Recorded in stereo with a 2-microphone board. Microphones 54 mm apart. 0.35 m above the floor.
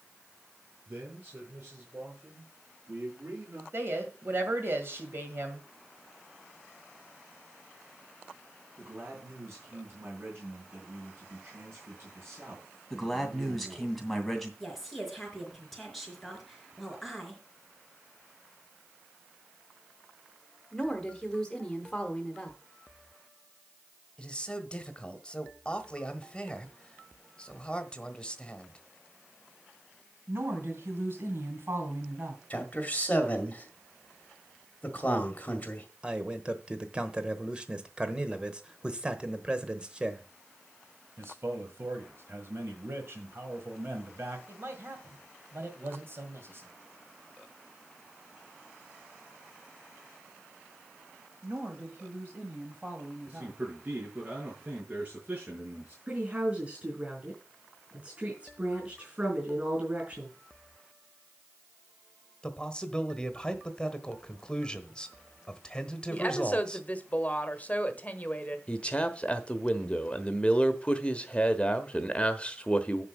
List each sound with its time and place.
0.9 s a man speaking: 35° right (ahead or behind), 4.5 m; by 3.6 s 55° right (ahead or behind), 6 m
3.7 s a woman speaking: 50° right (ahead or behind), 2 m
8.8 s a man speaking: 55° right (ahead or behind), 4 m
12.9 s a man speaking: 5° left (ahead or behind), 2 m
14.6 s a woman speaking: 5° left (ahead or behind), 4.5 m
20.7 s a woman speaking: 10° left (ahead or behind), 1.4 m
24.2 s a man speaking: 20° left (ahead or behind), 1.2 m
30.3 s a woman speaking: 55° right (ahead or behind), 3 m
32.5 s a man speaking: 30° left (ahead or behind), 1.9 m
36.0 s a man speaking: 20° right (ahead or behind), 1.1 m
41.2 s a man speaking: 60° right (ahead or behind), 1.5 m
44.5 s a man speaking: 55° right (ahead or behind), 2.5 m
51.4 s a woman speaking: 45° right (ahead or behind), 1.6 m
53.3 s a man speaking: 35° right (ahead or behind), 5.5 m
56.1 s a woman speaking: 30° right (ahead or behind), 4.5 m
62.4 s a man speaking: 20° left (ahead or behind), 1.1 m
66.1 s a woman speaking: 30° left (ahead or behind), 1.1 m
68.7 s a man speaking: 25° left (ahead or behind), 1.0 m